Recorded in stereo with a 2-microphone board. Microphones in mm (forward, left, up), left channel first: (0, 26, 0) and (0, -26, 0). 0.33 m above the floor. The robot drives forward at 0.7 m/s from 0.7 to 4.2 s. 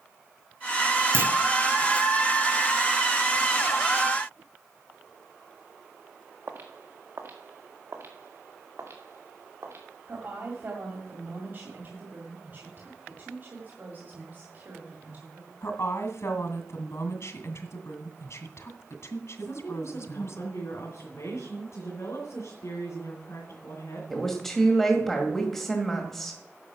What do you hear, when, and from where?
1.1 s a clunk: 50° right (ahead or behind), 0.7 m; by 1.4 s 40° right (ahead or behind), 0.8 m
6.5 s footsteps: 55° right (ahead or behind), 1.7 m; by 9.8 s 65° right (ahead or behind), 3.5 m
10.1 s a woman speaking: 45° right (ahead or behind), 2 m
15.6 s a woman speaking: 65° left (ahead or behind), 2 m
19.4 s a woman speaking: 65° left (ahead or behind), 3 m
24.1 s a woman speaking: 5° left (ahead or behind), 2 m